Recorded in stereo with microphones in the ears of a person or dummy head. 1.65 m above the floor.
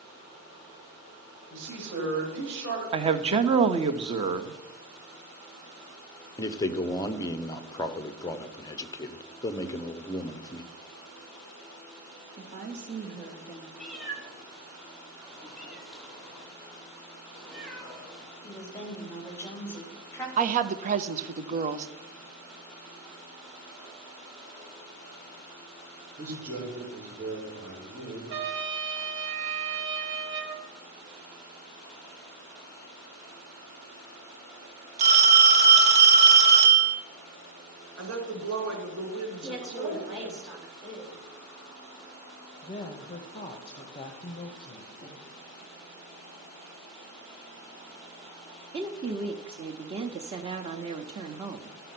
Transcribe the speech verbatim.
You see, sir, these sharks... I have generally observed... And if they go on being not properly brought up and educated, they'll make an old woman of you. If I see her again... He was bending over Jonesy. I have the presents for the girls. This judgment is very kind. And that's the blowing of the wind. Yeah, it's really nice, not big. Yeah, their thoughts are back in those things. In a few weeks, they began to set out on their return home.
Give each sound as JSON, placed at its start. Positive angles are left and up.
{"t": 1.5, "sound": "a man speaking", "side_deg": -70, "distance_m": 3.5}
{"t": 2.9, "sound": "a man speaking", "side_deg": -25, "distance_m": 0.6}
{"t": 6.4, "sound": "a man speaking", "side_deg": 20, "distance_m": 0.9}
{"t": 12.4, "sound": "a woman speaking", "side_deg": -45, "distance_m": 2.5}
{"t": 13.8, "sound": "a cat meowing", "side_deg": 0, "distance_m": 3.0}
{"t": 18.4, "sound": "a woman speaking", "side_deg": 10, "distance_m": 3.5}
{"t": 20.4, "sound": "a woman speaking", "side_deg": -45, "distance_m": 0.9}
{"t": 26.2, "sound": "a man speaking", "side_deg": -35, "distance_m": 5.5}
{"t": 28.3, "sound": "a trumpet", "side_deg": -65, "distance_m": 2.5}
{"t": 35.0, "sound": "a phone ringing", "side_deg": -45, "distance_m": 2.5}
{"t": 38.0, "sound": "a woman speaking", "side_deg": -75, "distance_m": 4.0}
{"t": 39.4, "sound": "a woman speaking", "side_deg": -5, "distance_m": 7.0}
{"t": 42.6, "sound": "a woman speaking", "side_deg": 30, "distance_m": 1.2}
{"t": 45.0, "sound": "breathing", "side_deg": 30, "distance_m": 3.5}
{"t": 48.7, "sound": "a woman speaking", "side_deg": -25, "distance_m": 0.6}